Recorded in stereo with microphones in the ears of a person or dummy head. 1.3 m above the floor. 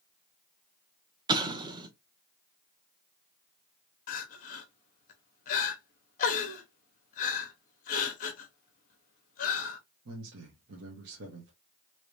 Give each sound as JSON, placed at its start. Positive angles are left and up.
{"t": 1.3, "sound": "an explosion", "side_deg": -20, "distance_m": 0.6}
{"t": 4.1, "sound": "crying", "side_deg": 45, "distance_m": 0.8}
{"t": 10.1, "sound": "a man speaking", "side_deg": -65, "distance_m": 0.9}